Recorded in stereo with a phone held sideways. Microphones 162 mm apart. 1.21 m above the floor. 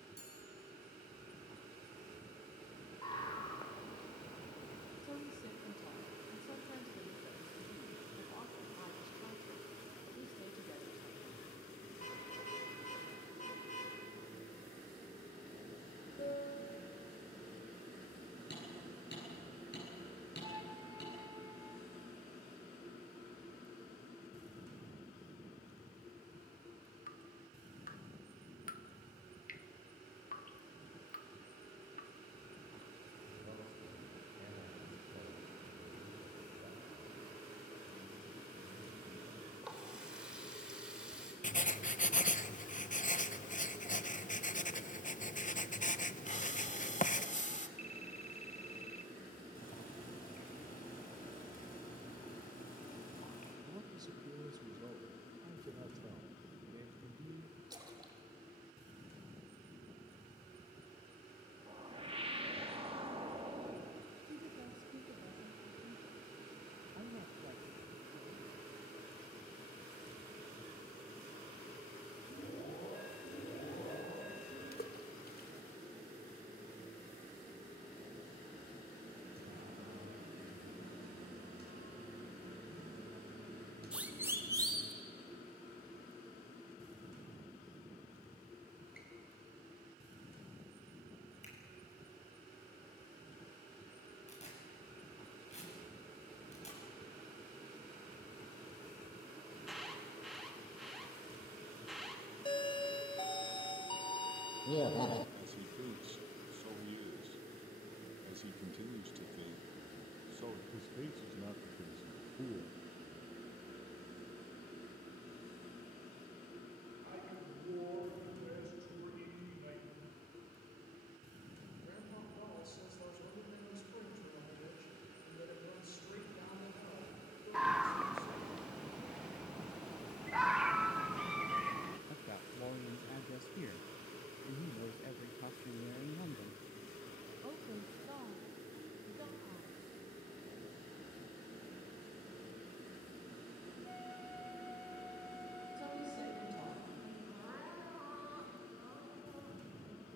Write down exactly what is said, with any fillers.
So we sit and talk, and sometimes leave friends to be, and often I just try to, but we stay together sometimes. What this appearance result, I cannot tell. It indeed I'm not like As he thinks, so he is. As he continues to think, so his face is not the face of a fool. I could war the best to reunite them. Grandpa Paul says there's other than those springs around the edge, and that it runs straight down the hill. I've got William's address here. And he knows every costume there in London. Open song dot com. So we sit and talk.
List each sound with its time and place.
0.2 s a chime: 85° left, 8.5 m
3.0 s a scream: 30° left (ahead or behind), 4.5 m
5.0 s a woman speaking: 25° left (ahead or behind), 2.5 m
11.9 s a car horn: 50° left (ahead or behind), 6.5 m
16.2 s a piano: 60° left (ahead or behind), 0.9 m
18.5 s hammering: 90° left, 9.5 m
20.4 s a flute: 25° right (ahead or behind), 2.5 m
27.1 s dripping: 55° left (ahead or behind), 1.1 m
33.3 s a man speaking: 55° right (ahead or behind), 4.5 m
39.6 s a running tap: 5° right (ahead or behind), 3.5 m
41.4 s writing: 50° left (ahead or behind), 0.8 m
46.2 s breathing: 45° left (ahead or behind), 1.5 m
47.8 s a phone ringing: 40° left (ahead or behind), 1.1 m
49.5 s boiling: 55° left (ahead or behind), 6 m
53.6 s a man speaking: 20° right (ahead or behind), 1.7 m
57.7 s a splash: 25° right (ahead or behind), 3 m
61.7 s a whoosh: 35° right (ahead or behind), 2.0 m
64.3 s a woman speaking: 50° right (ahead or behind), 1.7 m
67.0 s a man speaking: 55° right (ahead or behind), 1.2 m
72.3 s an alarm: 80° left, 7.5 m
74.7 s a splash: 65° left (ahead or behind), 1.8 m
79.4 s singing: 70° right (ahead or behind), 5 m
83.9 s a siren: 5° right (ahead or behind), 2.5 m; by 84.9 s 25° right (ahead or behind), 3 m
88.9 s a squeak: 65° left (ahead or behind), 5 m
91.4 s a finger snap: 45° left (ahead or behind), 7 m
94.3 s tearing paper: 40° left (ahead or behind), 8 m
99.5 s an alarm: centre (ahead or behind), 3.5 m
102.5 s a doorbell: 30° left (ahead or behind), 0.6 m
105.3 s a man speaking: 35° right (ahead or behind), 1.3 m
110.7 s a man speaking: centre (ahead or behind), 0.8 m
117.0 s a man speaking: 80° right, 5.5 m
121.8 s a woman speaking: 65° left (ahead or behind), 5.5 m
127.5 s a scream: 5° right (ahead or behind), 0.9 m
132.1 s a man speaking: 55° left (ahead or behind), 0.5 m
137.4 s a woman speaking: 25° right (ahead or behind), 1.1 m
143.8 s a flute: 5° left (ahead or behind), 2 m
145.8 s a woman speaking: 25° right (ahead or behind), 9.5 m
147.3 s crying: 10° right (ahead or behind), 4 m